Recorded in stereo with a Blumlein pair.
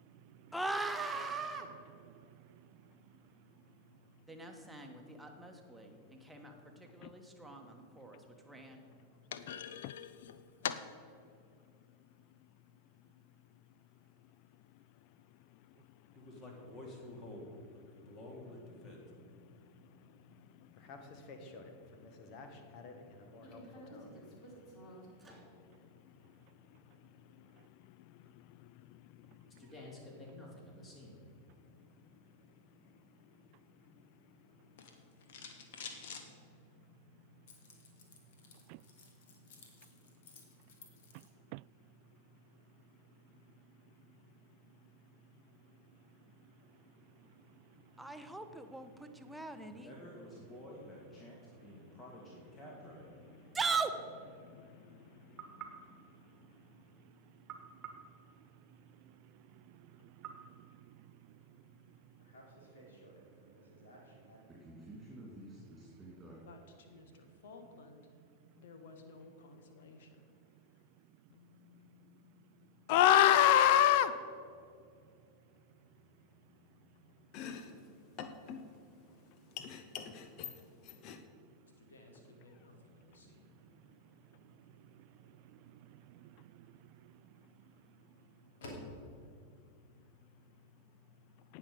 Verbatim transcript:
They now sang with the utmost glee and came out particularly strong on the chorus, which ran, it was like a voice from home, along with the fence. Perhaps his face showed it, for Missus Ashe added in a more helpful tone. Exquisite songs. Mister Dance could make nothing of the scene. I hope it won't put you out any. Never was a boy who had a chance to be a prodigy captain. No! Perhaps his face showed it. Missus Ashe. Confusion of these distinct items. But to Mister Falkland, there was no consolation.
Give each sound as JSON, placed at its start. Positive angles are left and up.
{"t": 0.5, "sound": "a scream", "azimuth_deg": 5, "distance_m": 0.6}
{"t": 4.3, "sound": "a woman speaking", "azimuth_deg": -5, "distance_m": 1.6}
{"t": 9.3, "sound": "a clunk", "azimuth_deg": 60, "distance_m": 0.6}
{"t": 16.1, "sound": "a man speaking", "azimuth_deg": 30, "distance_m": 3.0}
{"t": 20.8, "sound": "a man speaking", "azimuth_deg": 40, "distance_m": 1.7}
{"t": 23.4, "sound": "a woman speaking", "azimuth_deg": 40, "distance_m": 5.0}
{"t": 25.2, "sound": "a microwave", "azimuth_deg": -15, "distance_m": 3.0}
{"t": 29.5, "sound": "a man speaking", "azimuth_deg": 25, "distance_m": 3.5}
{"t": 34.8, "sound": "a rattle", "azimuth_deg": 55, "distance_m": 1.3}
{"t": 37.5, "sound": "keys jangling", "azimuth_deg": 55, "distance_m": 1.8}
{"t": 48.0, "sound": "a woman speaking", "azimuth_deg": -5, "distance_m": 0.8}
{"t": 49.7, "sound": "a man speaking", "azimuth_deg": 20, "distance_m": 2.0}
{"t": 53.5, "sound": "a shout", "azimuth_deg": -15, "distance_m": 0.8}
{"t": 55.4, "sound": "knocking", "azimuth_deg": -30, "distance_m": 1.5}
{"t": 62.2, "sound": "a man speaking", "azimuth_deg": 70, "distance_m": 3.5}
{"t": 64.5, "sound": "a man speaking", "azimuth_deg": -15, "distance_m": 2.5}
{"t": 66.5, "sound": "a woman speaking", "azimuth_deg": 60, "distance_m": 1.5}
{"t": 72.9, "sound": "a scream", "azimuth_deg": 50, "distance_m": 0.7}
{"t": 77.3, "sound": "chopping", "azimuth_deg": 40, "distance_m": 0.9}
{"t": 81.6, "sound": "a man speaking", "azimuth_deg": 70, "distance_m": 2.5}
{"t": 88.6, "sound": "a door slam", "azimuth_deg": 55, "distance_m": 2.5}